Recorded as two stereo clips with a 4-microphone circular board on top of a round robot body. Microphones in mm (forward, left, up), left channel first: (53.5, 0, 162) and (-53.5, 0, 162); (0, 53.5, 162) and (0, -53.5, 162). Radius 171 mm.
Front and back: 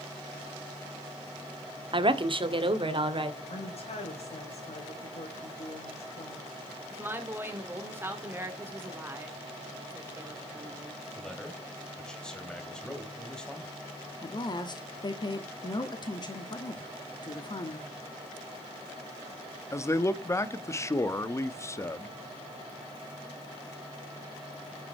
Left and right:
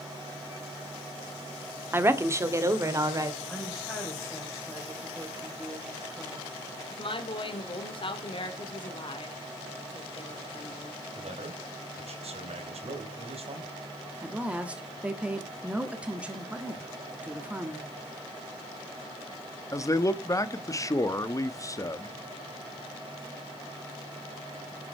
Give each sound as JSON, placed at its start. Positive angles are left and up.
{"t": 1.9, "sound": "a woman speaking", "azimuth_deg": -155, "distance_m": 1.3}
{"t": 3.5, "sound": "a woman speaking", "azimuth_deg": -5, "distance_m": 3.5}
{"t": 6.9, "sound": "a woman speaking", "azimuth_deg": 115, "distance_m": 1.7}
{"t": 11.2, "sound": "a man speaking", "azimuth_deg": -80, "distance_m": 3.0}
{"t": 14.2, "sound": "a woman speaking", "azimuth_deg": -15, "distance_m": 1.6}
{"t": 19.7, "sound": "a man speaking", "azimuth_deg": 50, "distance_m": 1.1}